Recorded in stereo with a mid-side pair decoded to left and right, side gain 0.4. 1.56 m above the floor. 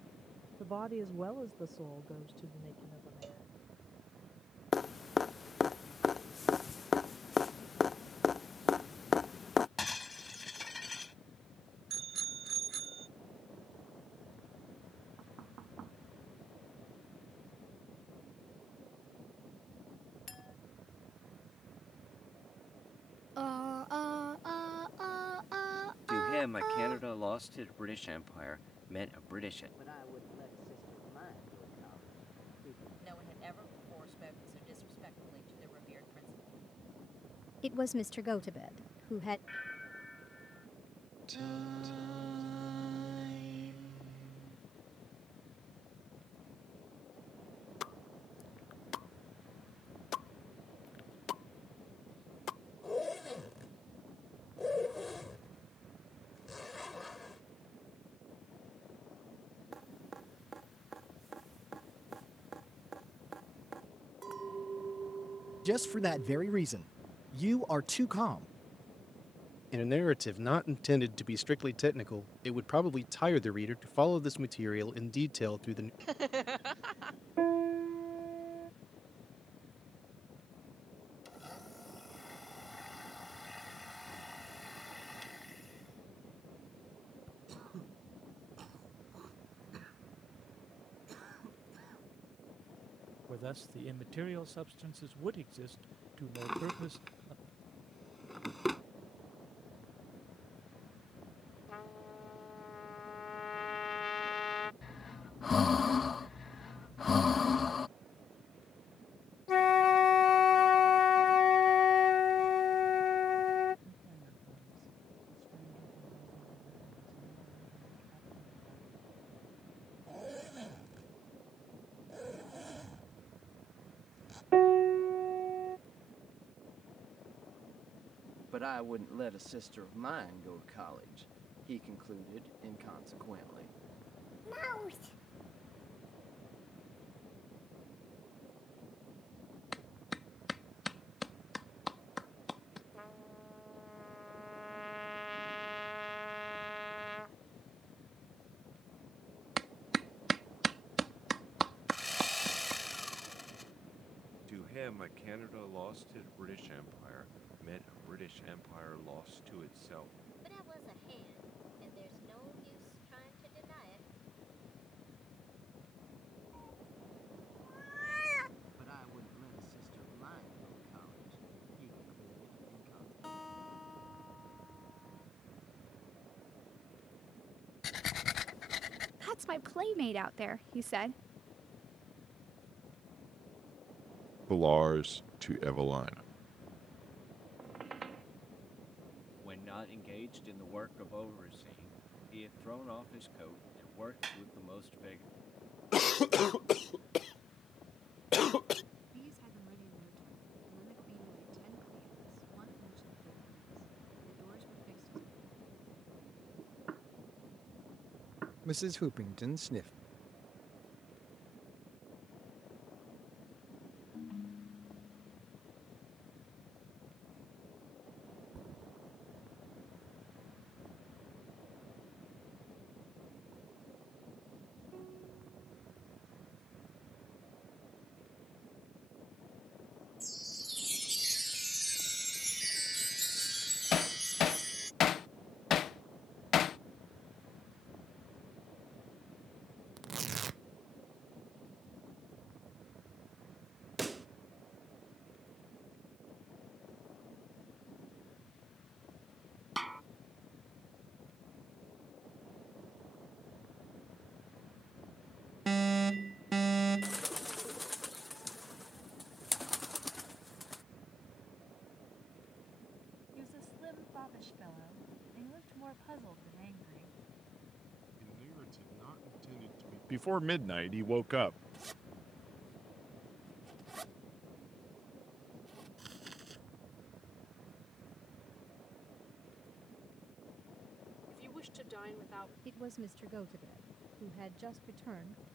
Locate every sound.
0.6 s a woman speaking: 55° right; by 3.6 s 5° left
3.2 s a cowbell: 50° right
4.7 s dripping: 40° left
9.8 s breaking glass: 25° left
11.9 s a bicycle bell: 60° right
15.2 s knocking: 70° right
20.3 s a clink: 35° left
23.4 s singing: 60° right
26.1 s a man speaking: 15° left
29.8 s a woman speaking: 45° left
33.0 s a woman speaking: 20° right
37.6 s a woman speaking: 25° left
39.5 s a bell: 5° left
41.3 s singing: 65° right
47.8 s a pop: 65° left
52.8 s a zipper: 25° left
59.7 s dripping: 45° right
64.2 s a clink: 45° right
65.7 s a man speaking: 5° right
69.7 s a man speaking: 20° left
76.0 s laughter: 45° right
77.4 s a piano: 60° right
81.2 s a blender: 10° left
87.5 s throat clearing: 60° right
93.3 s a man speaking: 60° right
96.3 s a drawer: 5° right
101.7 s a trumpet: 45° left
104.8 s breathing: 45° left
109.5 s a flute: 60° left
113.8 s a woman speaking: 55° right
120.1 s a zipper: 25° right
124.5 s a piano: 65° right
128.5 s a woman speaking: 60° right
134.4 s a child speaking: 20° left
139.7 s a clap: 20° left
142.9 s a trumpet: 5° right
149.6 s a clap: 45° right
151.9 s sawing: 5° left
154.5 s a man speaking: 70° right
160.4 s a woman speaking: 35° right
166.5 s a cat meowing: straight ahead
168.8 s a woman speaking: 50° right
173.2 s a guitar: 20° left
177.8 s breathing: 65° left
179.2 s a woman speaking: 55° right
184.5 s a man speaking: 45° right
187.6 s a squeak: 50° right
189.4 s a man speaking: 15° left
194.2 s a clap: 50° right
195.9 s a cough: 60° left
199.1 s a woman speaking: 55° right
205.2 s knocking: 55° right
208.7 s a man speaking: 50° right
214.1 s a ringtone: 45° left
218.5 s a thud: 55° right
224.9 s a piano: 70° right
230.2 s a chime: 10° right
233.9 s hammering: 65° left
240.0 s tearing paper: 55° right
244.0 s a pop: 30° right
249.8 s a snare drum: 15° right
255.7 s an alarm: 35° right
257.0 s a bird: 10° left
263.4 s a woman speaking: 55° right
268.2 s a man speaking: 40° right
270.1 s a man speaking: 25° right
271.7 s a zipper: 35° right
276.0 s chewing: 35° right
281.3 s a woman speaking: 10° right
282.6 s a woman speaking: 50° right